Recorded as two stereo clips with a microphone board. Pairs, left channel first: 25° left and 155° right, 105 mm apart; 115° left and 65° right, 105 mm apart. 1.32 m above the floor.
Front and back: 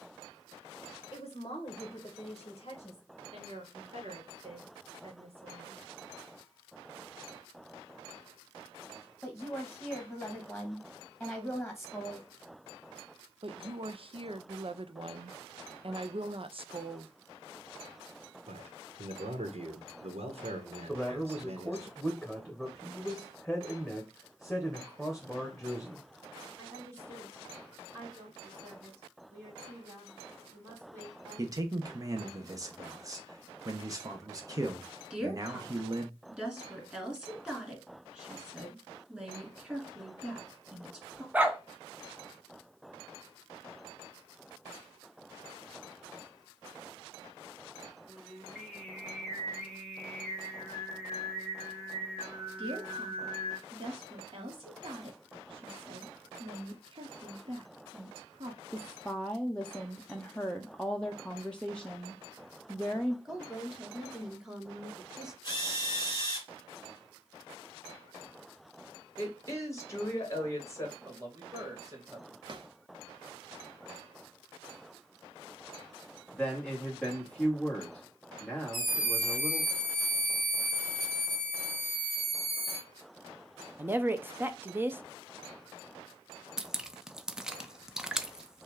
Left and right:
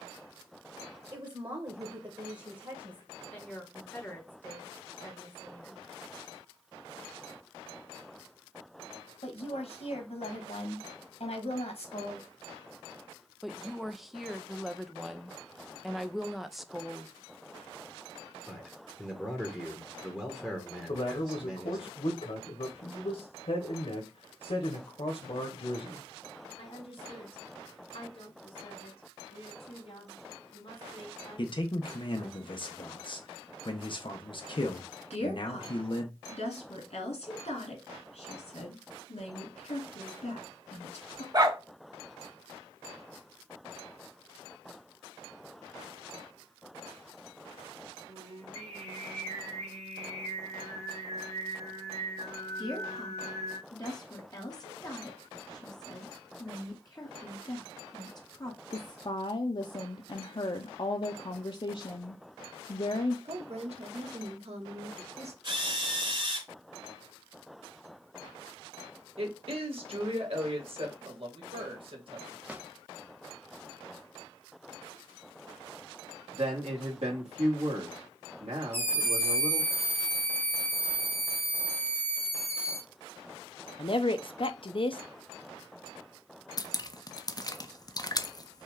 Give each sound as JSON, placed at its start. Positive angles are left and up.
{"t": 1.1, "sound": "a woman speaking", "azimuth_deg": -25, "distance_m": 1.4}
{"t": 3.3, "sound": "a woman speaking", "azimuth_deg": -175, "distance_m": 1.4}
{"t": 9.2, "sound": "a woman speaking", "azimuth_deg": 110, "distance_m": 1.3}
{"t": 13.4, "sound": "a woman speaking", "azimuth_deg": -155, "distance_m": 0.5}
{"t": 18.5, "sound": "a man speaking", "azimuth_deg": -160, "distance_m": 1.2}
{"t": 20.9, "sound": "a man speaking", "azimuth_deg": 110, "distance_m": 1.1}
{"t": 26.6, "sound": "a woman speaking", "azimuth_deg": 140, "distance_m": 2.0}
{"t": 31.4, "sound": "a man speaking", "azimuth_deg": 150, "distance_m": 0.7}
{"t": 35.1, "sound": "a woman speaking", "azimuth_deg": 125, "distance_m": 2.5}
{"t": 41.3, "sound": "a dog barking", "azimuth_deg": -90, "distance_m": 0.9}
{"t": 48.1, "sound": "singing", "azimuth_deg": -60, "distance_m": 1.7}
{"t": 52.6, "sound": "a woman speaking", "azimuth_deg": 165, "distance_m": 1.5}
{"t": 58.7, "sound": "a woman speaking", "azimuth_deg": 100, "distance_m": 0.5}
{"t": 63.2, "sound": "a woman speaking", "azimuth_deg": -75, "distance_m": 1.4}
{"t": 65.4, "sound": "a drill", "azimuth_deg": -30, "distance_m": 2.5}
{"t": 69.2, "sound": "a woman speaking", "azimuth_deg": -40, "distance_m": 2.0}
{"t": 71.0, "sound": "a man speaking", "azimuth_deg": -90, "distance_m": 1.5}
{"t": 72.5, "sound": "a drawer", "azimuth_deg": -135, "distance_m": 0.6}
{"t": 76.3, "sound": "a man speaking", "azimuth_deg": -60, "distance_m": 1.6}
{"t": 78.7, "sound": "a scream", "azimuth_deg": -70, "distance_m": 2.5}
{"t": 83.8, "sound": "a woman speaking", "azimuth_deg": 135, "distance_m": 0.6}
{"t": 86.6, "sound": "dripping", "azimuth_deg": 120, "distance_m": 0.5}